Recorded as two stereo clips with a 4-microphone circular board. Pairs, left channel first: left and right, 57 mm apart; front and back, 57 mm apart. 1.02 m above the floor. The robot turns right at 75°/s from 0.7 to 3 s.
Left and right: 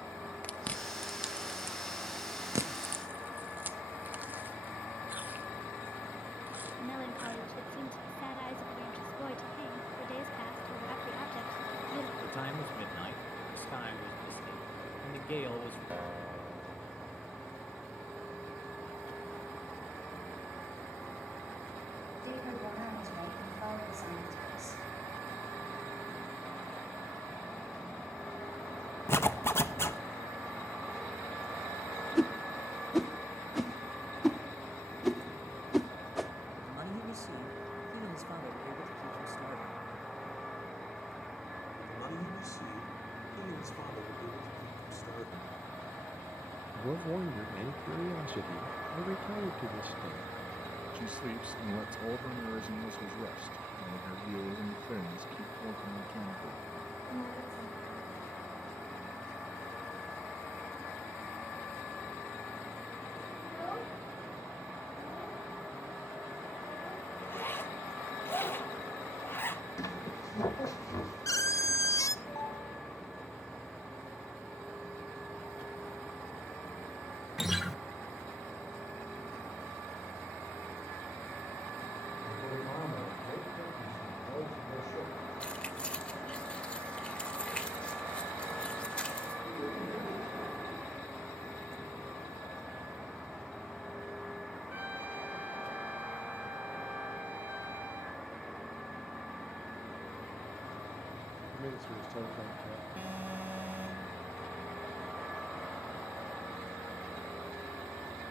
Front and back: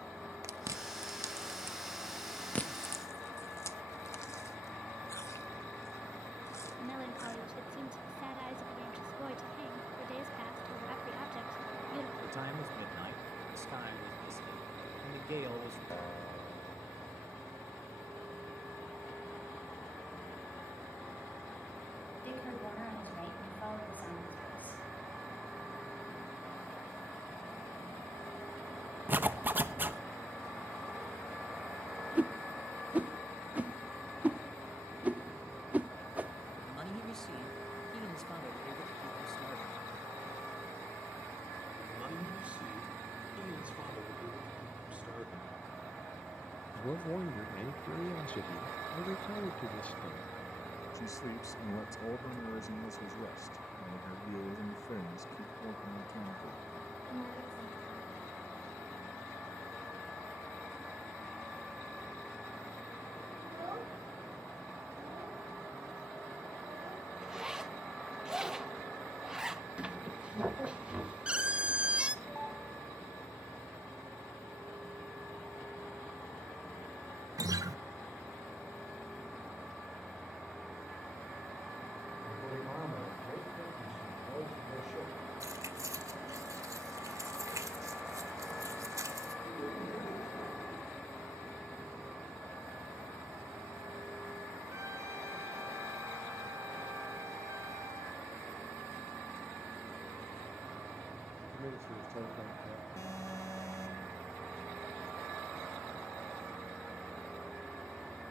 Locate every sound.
0.4 s chewing: 155° left, 1.0 m; by 7.4 s 30° right, 1.0 m
6.8 s a woman speaking: 125° left, 0.6 m
12.2 s a man speaking: 150° left, 1.6 m
15.9 s a guitar: 30° right, 1.3 m
22.2 s a woman speaking: 60° right, 6.5 m
29.1 s a zipper: 130° left, 1.1 m
32.1 s a whoosh: 175° right, 0.5 m
36.6 s a man speaking: 80° right, 1.5 m
41.8 s a man speaking: 110° left, 2.5 m
46.8 s a man speaking: 50° right, 0.7 m
50.9 s a man speaking: 20° right, 0.6 m
57.0 s a woman speaking: 75° left, 3.5 m
63.4 s a child speaking: 165° left, 1.0 m
67.2 s a zipper: 105° left, 1.0 m
69.8 s a squeak: 110° left, 0.7 m
72.2 s a ringtone: 75° left, 5.5 m
77.4 s a guitar: 175° right, 0.6 m
82.2 s a man speaking: 95° left, 3.5 m
85.4 s keys jangling: 160° left, 2 m
89.4 s laughter: straight ahead, 9 m
94.7 s a trumpet: 145° right, 5 m
101.5 s a man speaking: straight behind, 1.0 m
103.0 s an alarm: 30° right, 3.5 m